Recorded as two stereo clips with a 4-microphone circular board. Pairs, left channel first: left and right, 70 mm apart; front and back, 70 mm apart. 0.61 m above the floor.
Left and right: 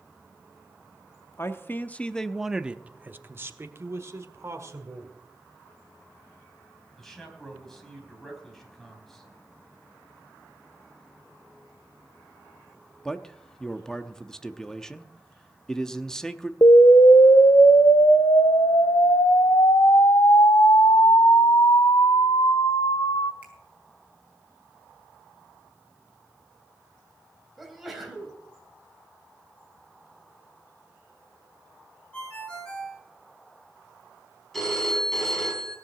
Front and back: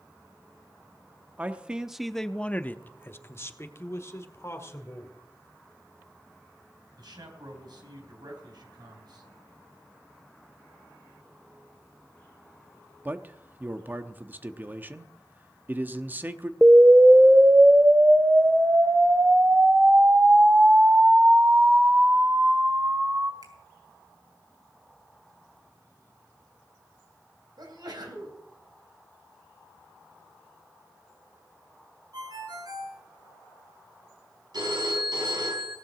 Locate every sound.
1.4 s a man speaking: 120° left, 0.8 m; by 5.2 s 45° right, 1.9 m
7.0 s a man speaking: 175° left, 4 m
13.1 s a man speaking: 165° left, 0.8 m
16.6 s an explosion: 110° left, 0.6 m
23.4 s a finger snap: 160° right, 4.5 m
27.6 s a sneeze: 175° right, 3.5 m
32.1 s a ringtone: 165° left, 3.5 m
34.5 s a phone ringing: 175° left, 4 m